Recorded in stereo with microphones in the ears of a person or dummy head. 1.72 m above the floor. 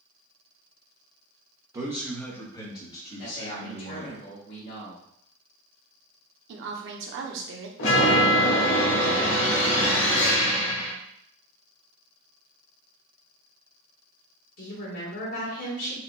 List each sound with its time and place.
1.7 s a man speaking: 15° right (ahead or behind), 0.8 m; by 4.2 s 50° left (ahead or behind), 2.5 m
3.2 s a man speaking: 60° left (ahead or behind), 1.6 m
6.5 s a woman speaking: 65° right (ahead or behind), 0.9 m
7.8 s a chime: 80° left, 1.1 m
14.6 s a woman speaking: 75° left (ahead or behind), 2 m